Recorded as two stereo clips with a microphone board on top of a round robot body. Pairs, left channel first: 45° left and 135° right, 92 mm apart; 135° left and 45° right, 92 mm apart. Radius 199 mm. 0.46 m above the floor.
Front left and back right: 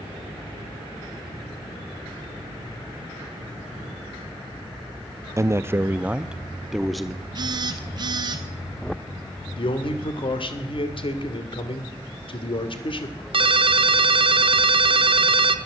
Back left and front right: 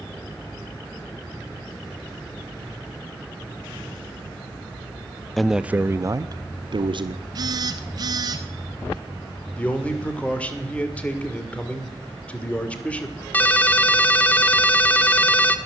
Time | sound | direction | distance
5.4 | a man speaking | 140° right | 0.8 m
7.3 | a phone buzzing | 90° right | 0.5 m
9.6 | a man speaking | 60° left | 2.5 m
13.3 | a ringtone | 155° right | 1.1 m